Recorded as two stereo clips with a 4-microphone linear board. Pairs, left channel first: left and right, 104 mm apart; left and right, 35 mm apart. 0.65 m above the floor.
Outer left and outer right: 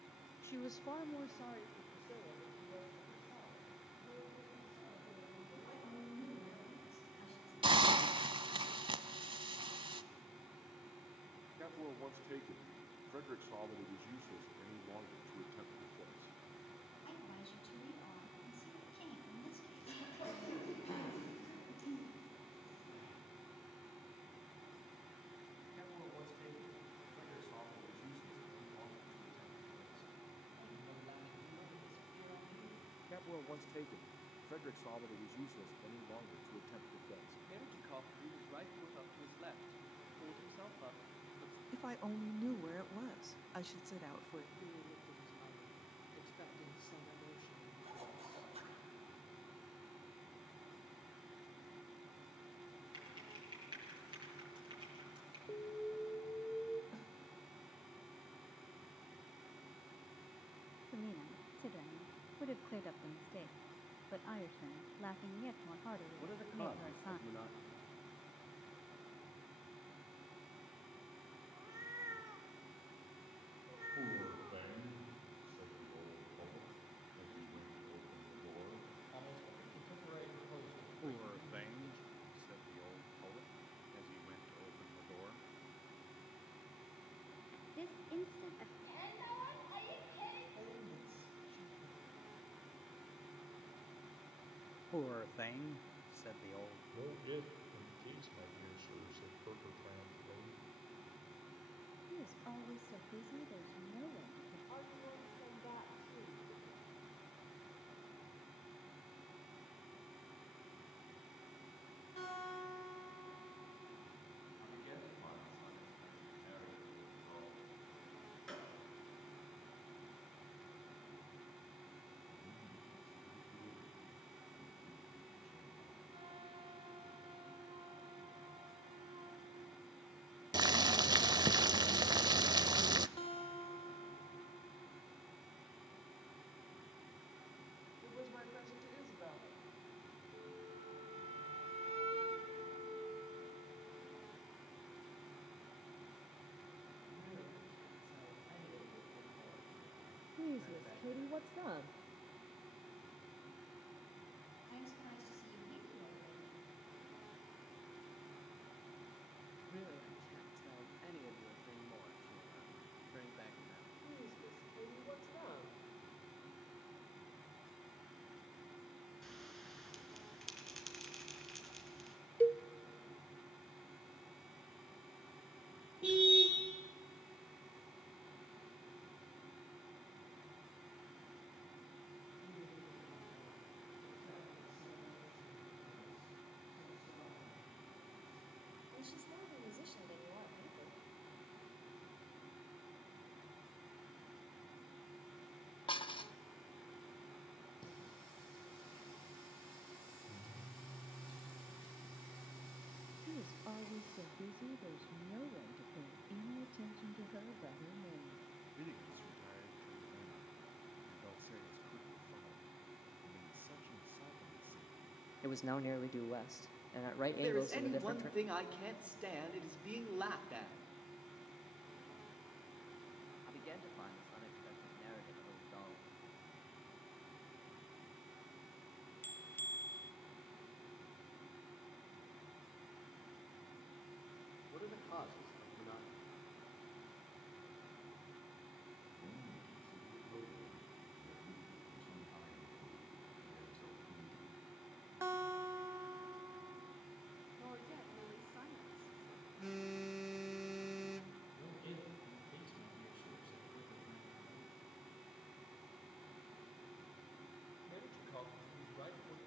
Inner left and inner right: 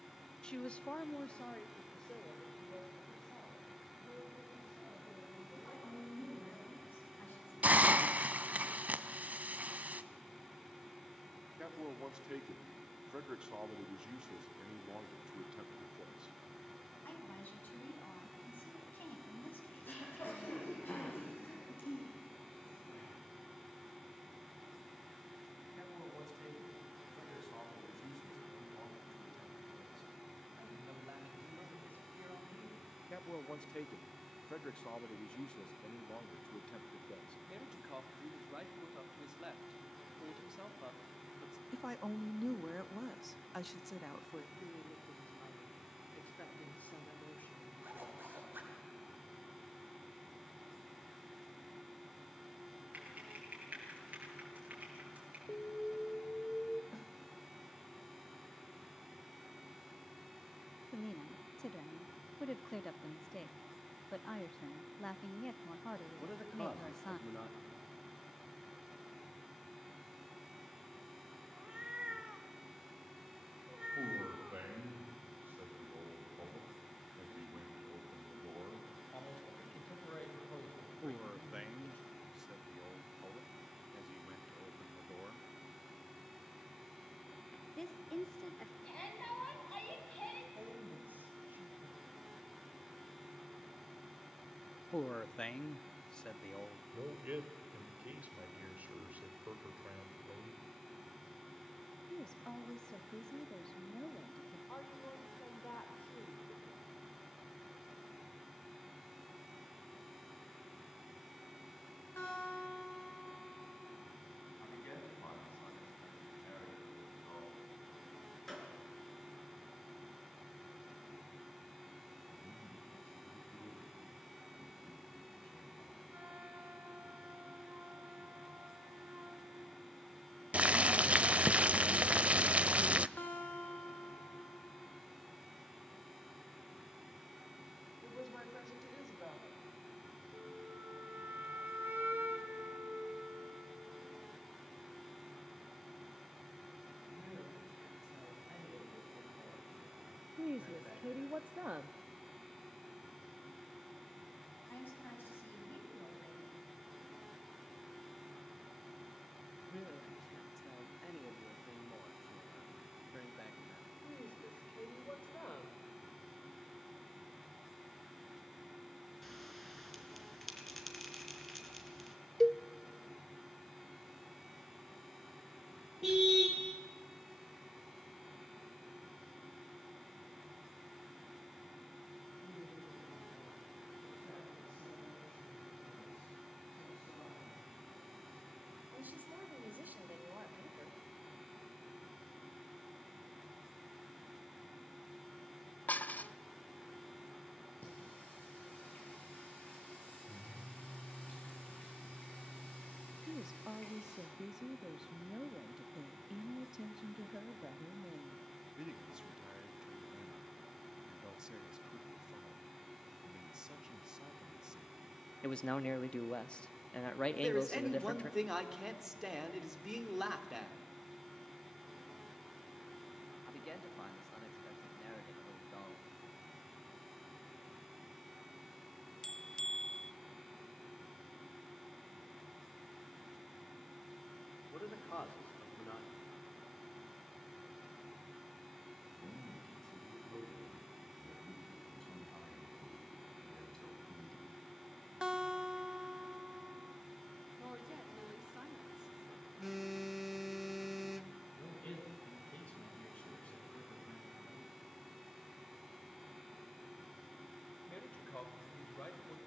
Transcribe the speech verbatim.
She was far more sorry for Priscilla than she was for herself, though it was Priscilla who had been delighted to see her niece as she seemed to be. Capua once taken, Frederick saw that it was useless any longer to attempt to replace. I advise you to read on and see what came from this case. Capua once taken, Frederick saw that it was useless any longer to attempt to replace. I can come back and do other work here on leave. Capua once taken, Frederick saw that it was useless any longer to attempt to replace. Meretikov drew his right foot up to his left, pulled himself up, but... If I only knew where it was, I should set out for it. You were looking tired, expecting some emotional response. Selina, tittering, would have cleared up the mistake, but Ireton, laughing yet more heartily, what are the made her a sign. Monotony? Poor thing, said the old poet, as he went to open the door. Almost like a contemporary proposal. Poor thing, said the old poet, as he went to open the door. This instant of... And no one, are you kidding? Holiness. Poor thing, said the old... No gift in the case, my dear sir, said Perker triumphantly. He is always so busy, there's no way to pick... Are you going to send that too, Vicky? I began to find this unexpected narrative a little dull. Only to the good can evil change. It was my present to Isabel. Mary can't tell any of her own cards now. Jesus, Cody, what's up? I'm surprised to see you leave the old lady. Really, I can't tell any of you a thing more, so, uh, turning back now. Jesus, Katie, what's up? And she's more of a musician than you are a painter. He is always so busy, there's no way to pay any attention to her but her maid. Witigis retired to Ravenna, and Belisarius quickly followed, and made such an assault on the city. It was now nearly due west, and at right if angles to the different... If there is any one thing I can't stand, it is being laughed at. I began to find this unexpected narrative a little dull. What are the causes of monotony? Mainly to the podium, where Ludwig went on high before he could prepare to tell Kingsley. Nor yet Lily's silence. No if in the case, my dear sir, said Perker triumphantly. Meretikov drew his right foot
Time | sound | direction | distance
0.4 | a woman speaking | 25° left (ahead or behind) | 0.8 m
5.5 | a woman speaking | 80° left | 6.5 m
7.6 | a hiss | 55° right (ahead or behind) | 0.9 m
11.6 | a man speaking | 20° right (ahead or behind) | 1.4 m
17.1 | a woman speaking | 65° left (ahead or behind) | 4.5 m
19.7 | throat clearing | 90° left | 8.5 m
25.8 | a man speaking | 5° left (ahead or behind) | 4.5 m
30.6 | a man speaking | 75° right (ahead or behind) | 4 m
33.1 | a man speaking | 30° left (ahead or behind) | 0.5 m
37.5 | a man speaking | 15° right (ahead or behind) | 1.4 m
41.7 | a woman speaking | centre (ahead or behind) | 0.7 m
44.6 | a woman speaking | 50° left (ahead or behind) | 1.9 m
47.8 | a zipper | 70° right (ahead or behind) | 7 m
52.9 | typing on a keyboard | 45° right (ahead or behind) | 8.5 m
55.5 | an alarm | 25° left (ahead or behind) | 1.0 m
56.9 | a snare drum | 5° right (ahead or behind) | 0.7 m
60.9 | a woman speaking | 15° left (ahead or behind) | 0.6 m
66.2 | a man speaking | 20° left (ahead or behind) | 1.4 m
71.5 | a cat meowing | 30° right (ahead or behind) | 1.7 m
74.0 | a man speaking | 75° right (ahead or behind) | 3.5 m
79.1 | a man speaking | 50° left (ahead or behind) | 4.5 m
81.0 | a man speaking | 10° right (ahead or behind) | 0.6 m
87.5 | a woman speaking | 15° left (ahead or behind) | 1.6 m
88.8 | a shout | 25° left (ahead or behind) | 6 m
90.5 | a woman speaking | 70° right (ahead or behind) | 4 m
94.9 | a man speaking | 25° left (ahead or behind) | 0.5 m
96.9 | a man speaking | 50° right (ahead or behind) | 2.5 m
102.1 | a woman speaking | 25° left (ahead or behind) | 1.3 m
104.7 | a woman speaking | 55° left (ahead or behind) | 1.6 m
112.2 | a guitar | 85° left | 9 m
114.6 | a man speaking | 75° left (ahead or behind) | 5.5 m
118.5 | a gunshot | 5° left (ahead or behind) | 5 m
122.3 | a man speaking | 75° left (ahead or behind) | 5 m
126.1 | a flute | 55° right (ahead or behind) | 0.9 m
130.5 | boiling | 40° right (ahead or behind) | 0.5 m
133.2 | a guitar | 65° left (ahead or behind) | 2.5 m
138.0 | a woman speaking | centre (ahead or behind) | 3 m
140.3 | a flute | 75° right (ahead or behind) | 1.5 m
147.1 | a man speaking | 15° right (ahead or behind) | 5 m
150.4 | a woman speaking | 45° right (ahead or behind) | 0.7 m
154.7 | a woman speaking | 80° left | 5 m
159.7 | a man speaking | 5° left (ahead or behind) | 1.0 m
164.0 | a woman speaking | 40° left (ahead or behind) | 2.5 m
169.2 | a bell | 5° left (ahead or behind) | 2.5 m
172.4 | a cowbell | 15° left (ahead or behind) | 0.6 m
176.0 | a car horn | 10° right (ahead or behind) | 5.5 m
182.4 | a woman speaking | 80° left | 7 m
188.9 | a woman speaking | 60° right (ahead or behind) | 2.5 m
195.9 | dishes clattering | 55° left (ahead or behind) | 0.6 m
197.8 | singing | 50° left (ahead or behind) | 8 m
203.3 | a woman speaking | 15° right (ahead or behind) | 0.8 m
208.8 | a man speaking | 20° right (ahead or behind) | 1.1 m
215.4 | a man speaking | 30° left (ahead or behind) | 0.7 m
217.3 | a man speaking | 10° right (ahead or behind) | 2 m
223.4 | a man speaking | 15° left (ahead or behind) | 1.2 m
229.2 | a bell | 20° left (ahead or behind) | 0.5 m
234.7 | a man speaking | 45° left (ahead or behind) | 2 m
239.2 | a man speaking | 15° left (ahead or behind) | 4 m
245.2 | a guitar | 25° right (ahead or behind) | 0.7 m
247.6 | a woman speaking | 20° right (ahead or behind) | 1.8 m
249.6 | a phone buzzing | 5° right (ahead or behind) | 0.5 m
251.6 | a man speaking | 55° left (ahead or behind) | 7 m
257.9 | a man speaking | 45° left (ahead or behind) | 3.5 m